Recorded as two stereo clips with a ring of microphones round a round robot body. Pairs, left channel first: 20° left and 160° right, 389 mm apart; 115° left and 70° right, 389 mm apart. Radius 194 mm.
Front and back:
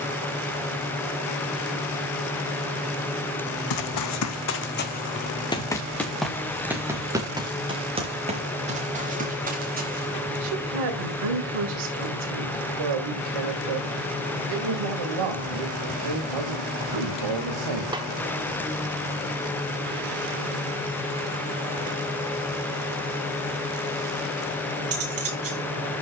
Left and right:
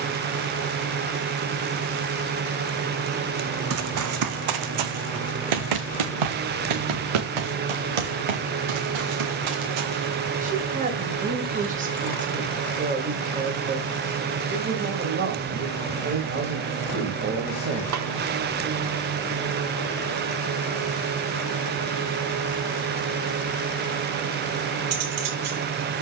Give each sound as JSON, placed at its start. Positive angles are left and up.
{"t": 3.7, "sound": "running footsteps", "azimuth_deg": -15, "distance_m": 1.4}
{"t": 10.4, "sound": "a woman speaking", "azimuth_deg": -135, "distance_m": 2.0}
{"t": 14.5, "sound": "a man speaking", "azimuth_deg": -130, "distance_m": 2.5}
{"t": 17.9, "sound": "a snare drum", "azimuth_deg": -85, "distance_m": 1.3}
{"t": 24.9, "sound": "cutlery clinking", "azimuth_deg": -100, "distance_m": 8.0}